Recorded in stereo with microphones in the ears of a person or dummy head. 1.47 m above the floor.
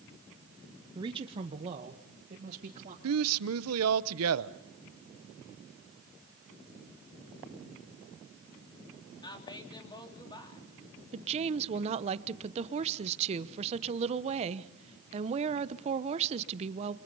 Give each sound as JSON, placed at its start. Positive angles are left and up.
{"t": 0.9, "sound": "a man speaking", "side_deg": -20, "distance_m": 1.0}
{"t": 3.0, "sound": "a woman speaking", "side_deg": -80, "distance_m": 1.0}
{"t": 9.2, "sound": "a woman speaking", "side_deg": 25, "distance_m": 3.5}
{"t": 11.1, "sound": "a woman speaking", "side_deg": -35, "distance_m": 1.0}